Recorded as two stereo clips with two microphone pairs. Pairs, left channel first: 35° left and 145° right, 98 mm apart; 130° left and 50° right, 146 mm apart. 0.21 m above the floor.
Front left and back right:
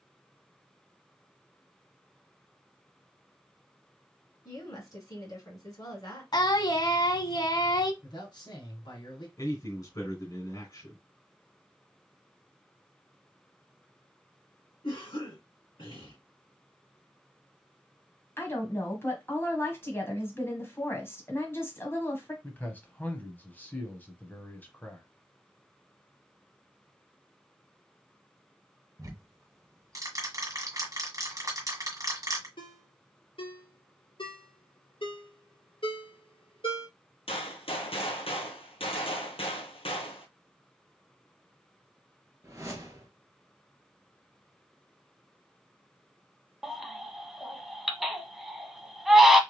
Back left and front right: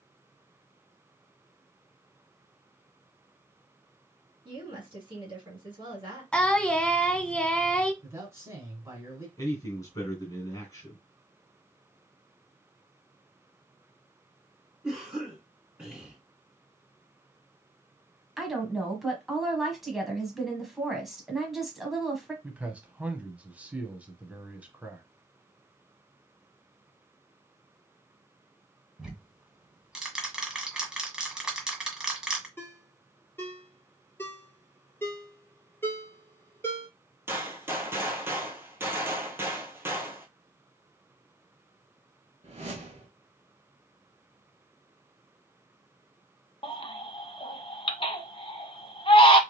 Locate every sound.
4.5 s a woman speaking: 5° right, 2 m
6.3 s singing: 55° left, 0.7 m
8.0 s a man speaking: 15° left, 2.5 m
9.4 s a man speaking: 75° left, 2.5 m
14.8 s a cough: 30° left, 1.6 m
18.4 s a woman speaking: 40° left, 1.4 m
22.4 s a man speaking: 15° left, 1.0 m
29.0 s ticking: 130° right, 1.8 m
32.6 s a ringtone: 60° left, 1.5 m
37.3 s a gunshot: 25° left, 1.1 m
42.4 s a whoosh: 90° right, 1.3 m
46.6 s a baby crying: 130° left, 0.7 m